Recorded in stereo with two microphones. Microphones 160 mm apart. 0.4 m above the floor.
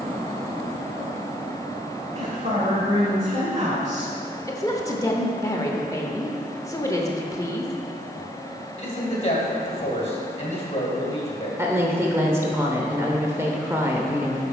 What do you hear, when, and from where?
2.1 s a woman speaking: 45° right (ahead or behind), 1.4 m
4.5 s a woman speaking: 20° left (ahead or behind), 0.9 m
8.8 s a man speaking: 40° left (ahead or behind), 2 m
11.6 s a woman speaking: 15° right (ahead or behind), 0.9 m